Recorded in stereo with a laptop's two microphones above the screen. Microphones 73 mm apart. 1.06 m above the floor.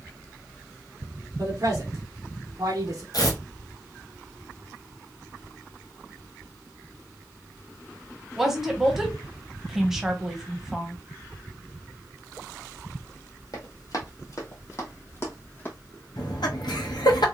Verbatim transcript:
For the present. Why do you disagree? Wasn't it bolted? Came sharply from Fawn.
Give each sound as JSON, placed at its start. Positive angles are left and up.
{"t": 1.4, "sound": "a man speaking", "side_deg": -45, "distance_m": 1.0}
{"t": 3.1, "sound": "tearing paper", "side_deg": 55, "distance_m": 1.3}
{"t": 8.4, "sound": "a woman speaking", "side_deg": -5, "distance_m": 0.8}
{"t": 13.5, "sound": "running footsteps", "side_deg": 55, "distance_m": 1.7}
{"t": 16.2, "sound": "laughter", "side_deg": 70, "distance_m": 1.1}